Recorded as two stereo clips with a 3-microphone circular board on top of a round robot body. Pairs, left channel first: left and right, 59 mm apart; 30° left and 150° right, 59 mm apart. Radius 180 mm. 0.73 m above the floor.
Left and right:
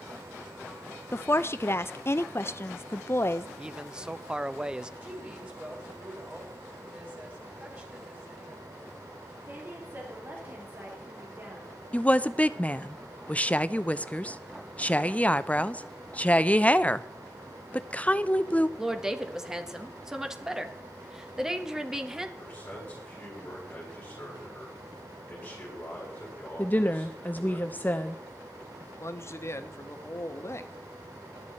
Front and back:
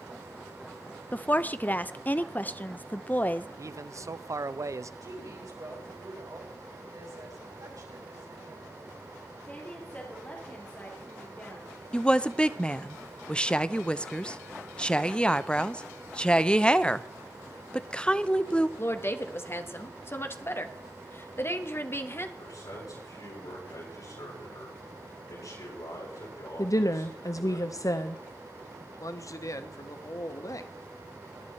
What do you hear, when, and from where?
1.1 s a woman speaking: 75° left, 0.6 m
3.6 s a man speaking: 165° right, 0.7 m
5.0 s a woman speaking: 155° right, 6 m
9.5 s a woman speaking: 30° right, 3.5 m
11.9 s a woman speaking: 75° left, 0.8 m
18.8 s a woman speaking: 10° right, 1.8 m
22.4 s a man speaking: 25° left, 10 m
26.6 s a woman speaking: 35° left, 0.9 m
28.8 s a man speaking: 50° left, 1.2 m